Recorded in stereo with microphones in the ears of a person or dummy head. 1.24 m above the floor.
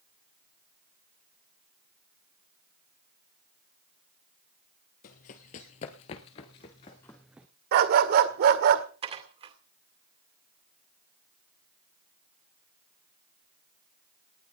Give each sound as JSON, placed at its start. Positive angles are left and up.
{"t": 5.0, "sound": "running footsteps", "side_deg": 50, "distance_m": 2.0}
{"t": 7.7, "sound": "a dog barking", "side_deg": -55, "distance_m": 1.8}
{"t": 9.0, "sound": "dishes clattering", "side_deg": -35, "distance_m": 2.5}